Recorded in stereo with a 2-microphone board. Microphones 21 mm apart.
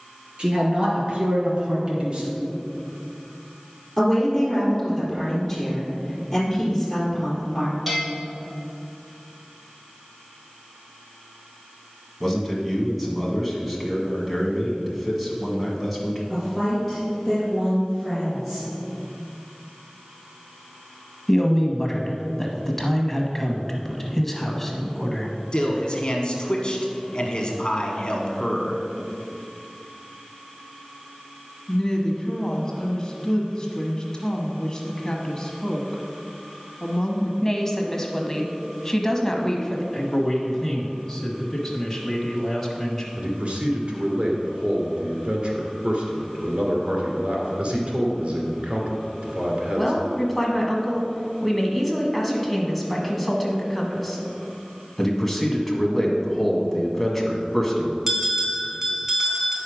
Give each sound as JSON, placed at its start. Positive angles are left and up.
{"t": 0.4, "sound": "a man speaking", "side_deg": -50, "distance_m": 3.5}
{"t": 4.0, "sound": "a woman speaking", "side_deg": -5, "distance_m": 3.5}
{"t": 7.9, "sound": "a bell", "side_deg": -15, "distance_m": 3.5}
{"t": 12.2, "sound": "a man speaking", "side_deg": -10, "distance_m": 1.7}
{"t": 16.3, "sound": "a woman speaking", "side_deg": -20, "distance_m": 2.5}
{"t": 21.3, "sound": "a man speaking", "side_deg": 10, "distance_m": 1.1}
{"t": 25.5, "sound": "a man speaking", "side_deg": 35, "distance_m": 1.4}
{"t": 31.7, "sound": "a woman speaking", "side_deg": 30, "distance_m": 1.3}
{"t": 37.4, "sound": "a woman speaking", "side_deg": 15, "distance_m": 1.0}
{"t": 39.9, "sound": "a man speaking", "side_deg": 5, "distance_m": 1.3}
{"t": 43.2, "sound": "a man speaking", "side_deg": -55, "distance_m": 2.5}
{"t": 49.8, "sound": "a woman speaking", "side_deg": 0, "distance_m": 1.7}
{"t": 55.0, "sound": "a man speaking", "side_deg": 5, "distance_m": 1.6}
{"t": 58.1, "sound": "a bell", "side_deg": -25, "distance_m": 2.0}